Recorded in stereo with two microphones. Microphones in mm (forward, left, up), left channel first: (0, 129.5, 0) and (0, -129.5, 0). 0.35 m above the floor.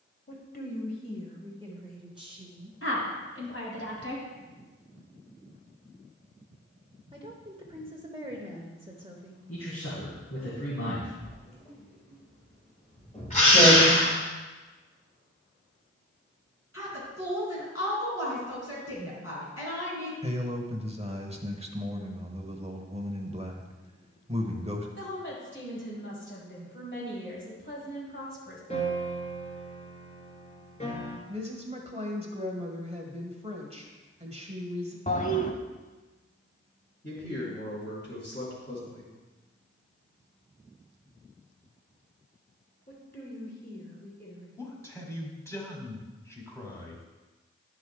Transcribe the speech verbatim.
What do you hear? Reiterated she. How? Inquired the doctor. I don't think the prince is a married man, said Sophie. Eat your supper, with a three mind. How the fools and all the wise folks are dignified, and I be... Hale opened his eyes next morning on the little old woman in black, moving ghost... The home at Steventon must have been for many years a pleasant and prosperous... Missus McLean's grandmother had been French, and she resigned. He appeared, moreover, to have slept pleasantly. What do you hear? Reiterated. What have you done? She cried.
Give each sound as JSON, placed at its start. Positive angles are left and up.
{"t": 0.3, "sound": "a woman speaking", "side_deg": 40, "distance_m": 1.4}
{"t": 2.8, "sound": "a woman speaking", "side_deg": 55, "distance_m": 2.5}
{"t": 7.1, "sound": "a woman speaking", "side_deg": -20, "distance_m": 1.0}
{"t": 9.5, "sound": "a man speaking", "side_deg": 65, "distance_m": 3.0}
{"t": 11.2, "sound": "writing", "side_deg": 25, "distance_m": 3.0}
{"t": 13.3, "sound": "a drill", "side_deg": 30, "distance_m": 2.5}
{"t": 16.7, "sound": "a woman speaking", "side_deg": 60, "distance_m": 4.5}
{"t": 20.2, "sound": "a man speaking", "side_deg": -25, "distance_m": 1.0}
{"t": 25.0, "sound": "a woman speaking", "side_deg": 45, "distance_m": 2.0}
{"t": 28.7, "sound": "a piano", "side_deg": 25, "distance_m": 1.4}
{"t": 31.3, "sound": "a woman speaking", "side_deg": -25, "distance_m": 1.5}
{"t": 35.1, "sound": "a toilet flushing", "side_deg": 30, "distance_m": 0.7}
{"t": 37.0, "sound": "a man speaking", "side_deg": 35, "distance_m": 3.0}
{"t": 42.9, "sound": "a woman speaking", "side_deg": 35, "distance_m": 3.5}
{"t": 44.6, "sound": "a man speaking", "side_deg": 10, "distance_m": 1.8}